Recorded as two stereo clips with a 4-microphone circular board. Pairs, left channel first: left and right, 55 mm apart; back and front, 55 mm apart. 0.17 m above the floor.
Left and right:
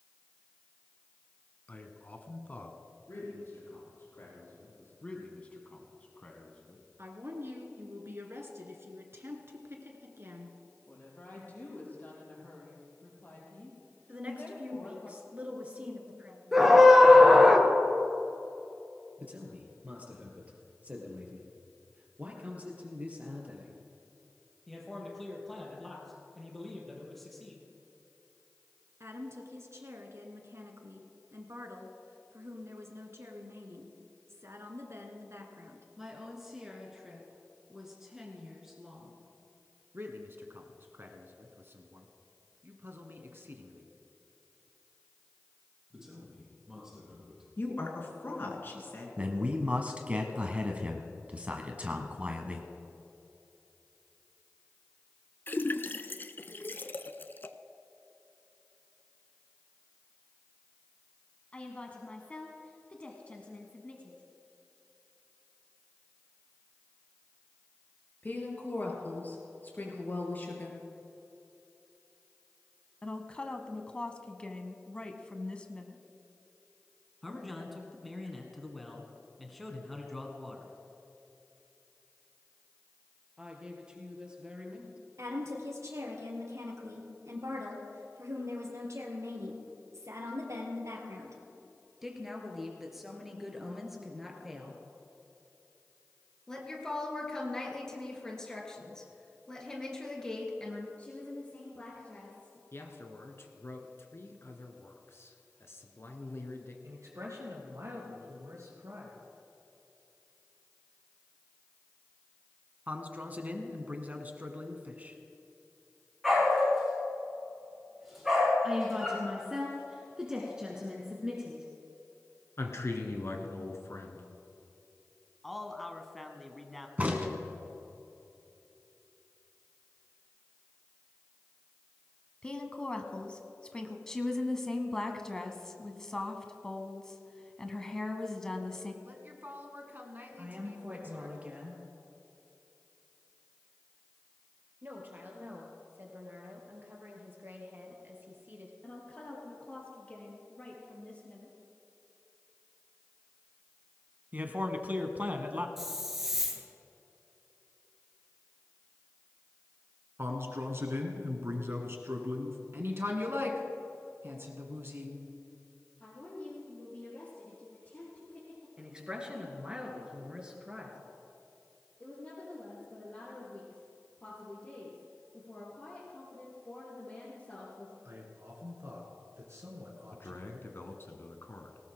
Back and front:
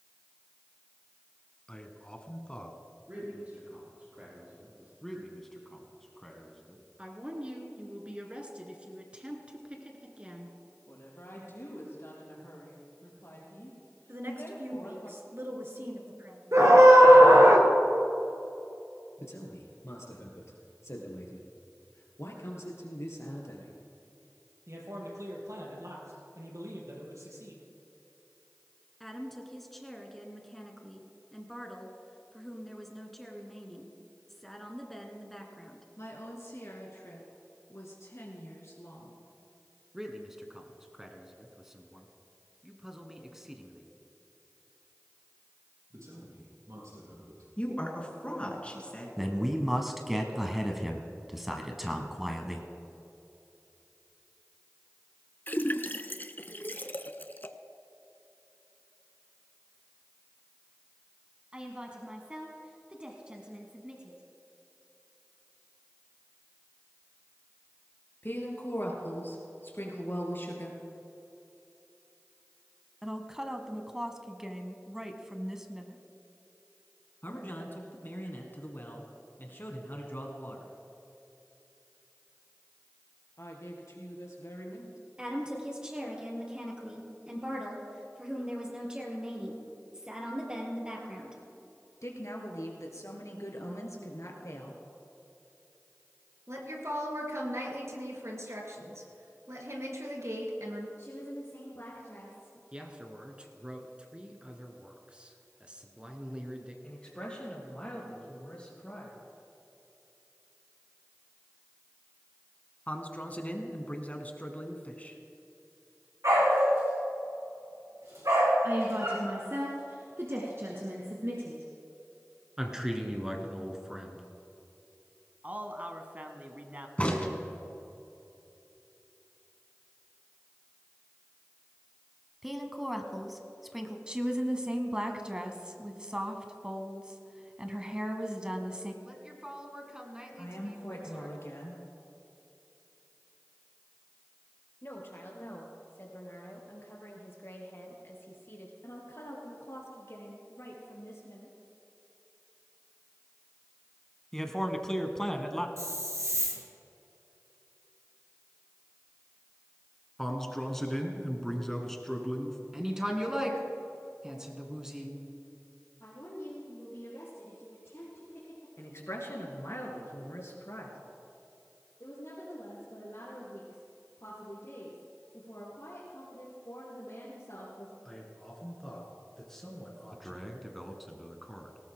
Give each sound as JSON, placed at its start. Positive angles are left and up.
{"t": 1.7, "sound": "a man speaking", "azimuth_deg": 120, "distance_m": 1.2}
{"t": 3.1, "sound": "a man speaking", "azimuth_deg": 60, "distance_m": 4.0}
{"t": 5.0, "sound": "a man speaking", "azimuth_deg": 105, "distance_m": 1.7}
{"t": 7.0, "sound": "a woman speaking", "azimuth_deg": -65, "distance_m": 2.5}
{"t": 10.9, "sound": "a woman speaking", "azimuth_deg": 145, "distance_m": 5.0}
{"t": 14.1, "sound": "a woman speaking", "azimuth_deg": -30, "distance_m": 2.5}
{"t": 16.5, "sound": "a scream", "azimuth_deg": -10, "distance_m": 3.0}
{"t": 19.2, "sound": "a man speaking", "azimuth_deg": -155, "distance_m": 3.0}
{"t": 24.7, "sound": "a man speaking", "azimuth_deg": 0, "distance_m": 4.0}
{"t": 29.0, "sound": "a woman speaking", "azimuth_deg": -95, "distance_m": 1.9}
{"t": 36.0, "sound": "a woman speaking", "azimuth_deg": -170, "distance_m": 2.0}
{"t": 39.9, "sound": "a man speaking", "azimuth_deg": -80, "distance_m": 1.7}
{"t": 45.9, "sound": "a man speaking", "azimuth_deg": -10, "distance_m": 5.0}
{"t": 47.6, "sound": "a woman speaking", "azimuth_deg": 120, "distance_m": 2.5}
{"t": 49.2, "sound": "a man speaking", "azimuth_deg": -80, "distance_m": 1.1}
{"t": 55.5, "sound": "a splash", "azimuth_deg": 135, "distance_m": 0.5}
{"t": 61.5, "sound": "a woman speaking", "azimuth_deg": 50, "distance_m": 1.2}
{"t": 68.2, "sound": "a woman speaking", "azimuth_deg": 140, "distance_m": 3.5}
{"t": 73.0, "sound": "a woman speaking", "azimuth_deg": 65, "distance_m": 1.0}
{"t": 77.2, "sound": "a man speaking", "azimuth_deg": 175, "distance_m": 1.8}
{"t": 83.4, "sound": "a woman speaking", "azimuth_deg": -165, "distance_m": 3.0}
{"t": 85.2, "sound": "a woman speaking", "azimuth_deg": -75, "distance_m": 3.5}
{"t": 92.0, "sound": "a woman speaking", "azimuth_deg": -175, "distance_m": 2.5}
{"t": 96.5, "sound": "a woman speaking", "azimuth_deg": 10, "distance_m": 3.0}
{"t": 101.0, "sound": "a woman speaking", "azimuth_deg": 145, "distance_m": 3.0}
{"t": 102.7, "sound": "a man speaking", "azimuth_deg": 65, "distance_m": 1.8}
{"t": 106.8, "sound": "a man speaking", "azimuth_deg": -110, "distance_m": 4.0}
{"t": 112.9, "sound": "a man speaking", "azimuth_deg": -135, "distance_m": 1.4}
{"t": 116.2, "sound": "a dog barking", "azimuth_deg": -5, "distance_m": 5.5}
{"t": 118.6, "sound": "a woman speaking", "azimuth_deg": -15, "distance_m": 1.7}
{"t": 122.6, "sound": "a man speaking", "azimuth_deg": 75, "distance_m": 1.9}
{"t": 125.4, "sound": "a man speaking", "azimuth_deg": 0, "distance_m": 1.1}
{"t": 127.0, "sound": "a crack", "azimuth_deg": -130, "distance_m": 1.7}
{"t": 132.4, "sound": "a woman speaking", "azimuth_deg": 80, "distance_m": 1.1}
{"t": 134.1, "sound": "a woman speaking", "azimuth_deg": 30, "distance_m": 1.2}
{"t": 139.0, "sound": "a woman speaking", "azimuth_deg": -65, "distance_m": 2.0}
{"t": 140.4, "sound": "a woman speaking", "azimuth_deg": -155, "distance_m": 4.0}
{"t": 144.8, "sound": "a woman speaking", "azimuth_deg": -140, "distance_m": 3.0}
{"t": 148.8, "sound": "a woman speaking", "azimuth_deg": 155, "distance_m": 4.5}
{"t": 154.3, "sound": "a man speaking", "azimuth_deg": -105, "distance_m": 1.2}
{"t": 155.8, "sound": "a hiss", "azimuth_deg": -10, "distance_m": 2.0}
{"t": 160.2, "sound": "a man speaking", "azimuth_deg": -100, "distance_m": 1.8}
{"t": 162.7, "sound": "a woman speaking", "azimuth_deg": -75, "distance_m": 2.0}
{"t": 166.0, "sound": "a woman speaking", "azimuth_deg": 140, "distance_m": 4.0}
{"t": 168.8, "sound": "a man speaking", "azimuth_deg": -165, "distance_m": 3.0}
{"t": 172.0, "sound": "a woman speaking", "azimuth_deg": 145, "distance_m": 4.5}
{"t": 178.1, "sound": "a man speaking", "azimuth_deg": -100, "distance_m": 2.0}
{"t": 180.1, "sound": "a man speaking", "azimuth_deg": 90, "distance_m": 1.4}